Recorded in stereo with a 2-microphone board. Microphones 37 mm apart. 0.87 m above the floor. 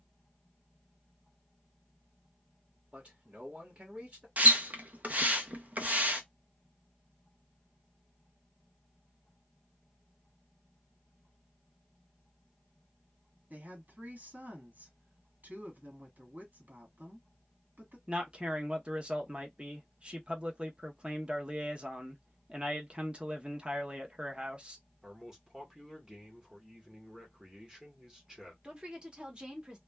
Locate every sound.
2.9 s a man speaking: 35° right (ahead or behind), 1.2 m
4.4 s a splash: 45° right (ahead or behind), 0.6 m
13.5 s a woman speaking: 50° right (ahead or behind), 1.8 m
18.1 s a man speaking: 30° right (ahead or behind), 0.6 m
25.0 s a man speaking: 20° right (ahead or behind), 1.1 m
28.6 s a woman speaking: 25° right (ahead or behind), 0.9 m